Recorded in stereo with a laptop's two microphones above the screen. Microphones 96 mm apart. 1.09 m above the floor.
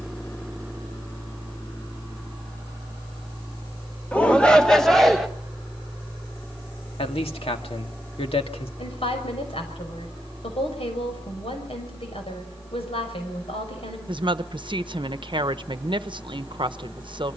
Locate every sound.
4.1 s a shout: 15° left (ahead or behind), 1.1 m; by 5.3 s centre (ahead or behind), 1.6 m
7.0 s a man speaking: 85° left, 1.8 m
8.8 s a woman speaking: 80° left, 6 m
14.1 s a woman speaking: 55° right (ahead or behind), 0.9 m